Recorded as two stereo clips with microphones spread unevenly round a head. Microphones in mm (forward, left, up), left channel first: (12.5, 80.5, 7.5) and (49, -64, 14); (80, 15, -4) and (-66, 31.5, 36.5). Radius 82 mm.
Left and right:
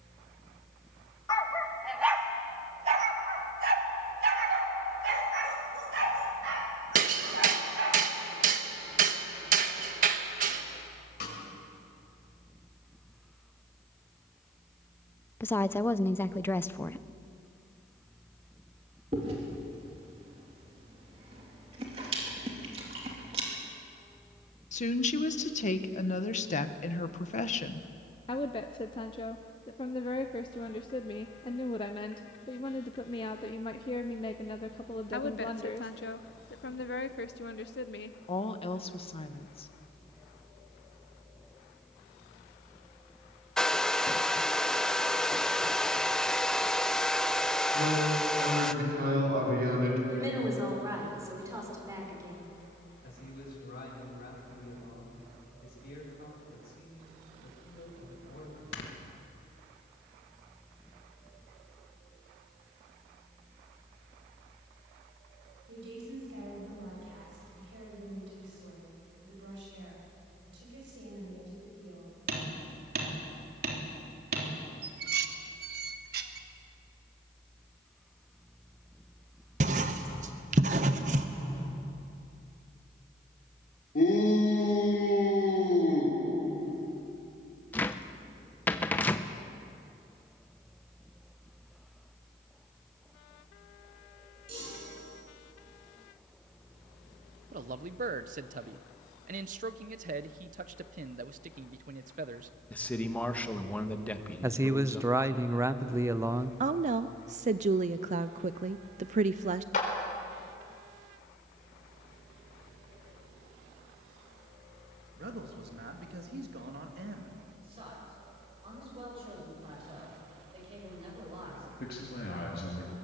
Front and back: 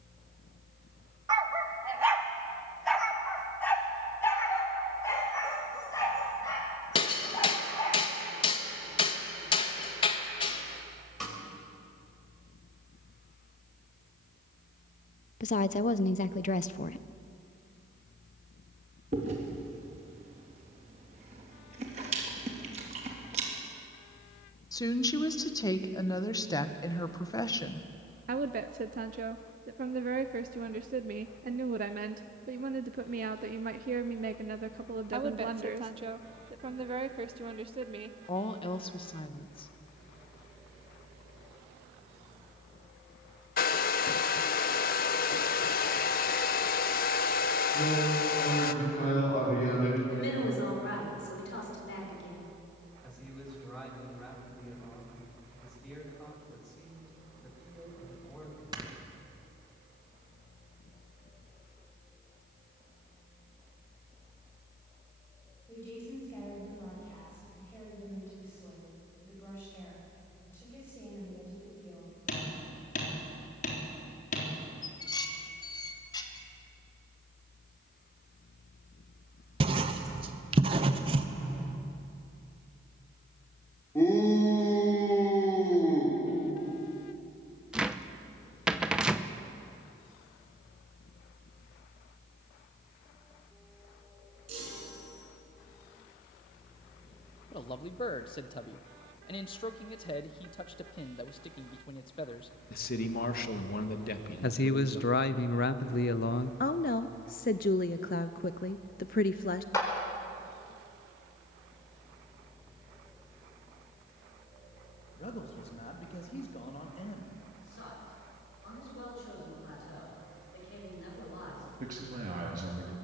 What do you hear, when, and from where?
1.3 s a dog barking: 165° left, 1.3 m; by 8.0 s 80° right, 5.5 m
7.0 s hammering: 75° right, 1.2 m
11.2 s a snare drum: 85° left, 5.5 m
15.4 s a woman speaking: 30° left, 0.6 m
19.1 s chewing: 135° right, 3 m
24.7 s a woman speaking: 65° left, 1.3 m
28.3 s a woman speaking: 165° left, 0.7 m
35.1 s a woman speaking: 130° left, 0.9 m
38.3 s a woman speaking: 55° left, 1.3 m
43.6 s a hair dryer: 15° left, 0.7 m
47.7 s a man speaking: 55° right, 5.5 m
50.1 s a woman speaking: 5° right, 6.5 m
53.0 s a man speaking: 80° left, 7.5 m
58.7 s snoring: 110° left, 2.5 m
65.7 s a woman speaking: 85° right, 9.5 m
72.3 s hammering: 55° right, 3.5 m
74.8 s dishes clattering: 80° right, 1.5 m
79.6 s writing: 125° right, 1.0 m
84.0 s a shout: 70° left, 3.5 m
87.7 s a cupboard door: 170° left, 0.7 m
94.5 s a chime: 135° right, 9 m
97.5 s a man speaking: 75° right, 0.7 m
102.7 s a man speaking: 25° left, 1.5 m
104.4 s a man speaking: 5° right, 0.9 m
106.6 s a woman speaking: 50° right, 0.5 m
109.7 s a clap: 65° left, 4.5 m
115.2 s a man speaking: 65° right, 2.5 m
117.6 s a man speaking: 25° right, 9.5 m
121.8 s a man speaking: 145° left, 2.5 m